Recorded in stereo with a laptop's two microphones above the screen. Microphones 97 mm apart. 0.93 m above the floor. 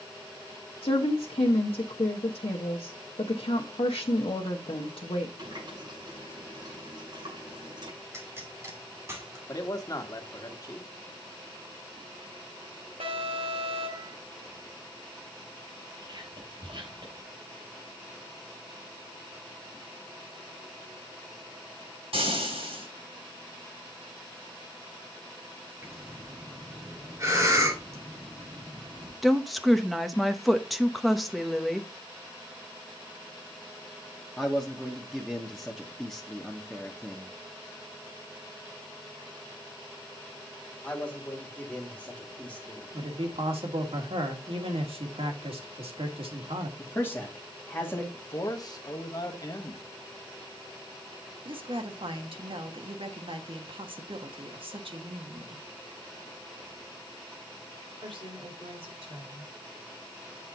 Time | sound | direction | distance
0.8 | a woman speaking | 80° left | 1.0 m
5.4 | a running tap | 50° right (ahead or behind) | 5.5 m
8.1 | a pop | 25° right (ahead or behind) | 1.8 m
9.5 | a man speaking | 40° left (ahead or behind) | 1.4 m
13.0 | an alarm | 75° right (ahead or behind) | 2 m
16.0 | whispering | 55° right (ahead or behind) | 4.5 m
22.1 | frying | 80° right | 4 m
25.8 | breathing | 30° right (ahead or behind) | 2 m
29.2 | a woman speaking | centre (ahead or behind) | 0.7 m
34.4 | a man speaking | 5° left (ahead or behind) | 1.1 m
40.8 | a man speaking | 10° left (ahead or behind) | 2.5 m
42.9 | a man speaking | 80° right | 1.8 m
46.8 | a man speaking | 20° left (ahead or behind) | 2 m
48.1 | a man speaking | 45° left (ahead or behind) | 1.4 m
51.5 | a woman speaking | 65° right (ahead or behind) | 1.2 m
58.0 | a woman speaking | 75° right (ahead or behind) | 3.5 m